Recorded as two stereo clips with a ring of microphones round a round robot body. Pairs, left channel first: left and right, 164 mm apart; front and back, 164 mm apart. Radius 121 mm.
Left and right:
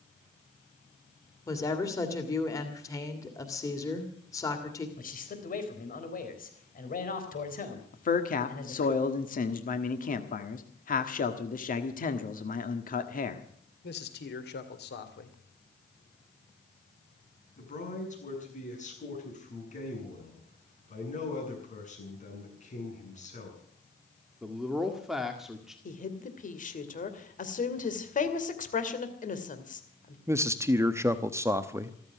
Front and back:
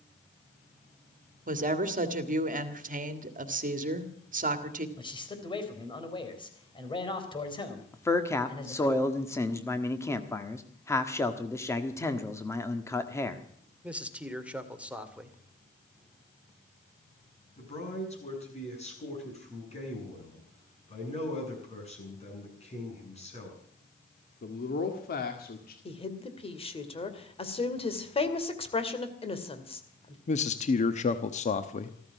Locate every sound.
1.5 s a woman speaking: 160° left, 1.9 m
5.0 s a man speaking: 60° left, 4 m
7.9 s a man speaking: 70° left, 1.5 m
13.8 s a man speaking: 100° left, 2.5 m
17.6 s a man speaking: 50° left, 8 m
24.4 s a man speaking: 5° right, 1.8 m
25.9 s a woman speaking: 55° left, 2.5 m
30.3 s a man speaking: 20° right, 0.9 m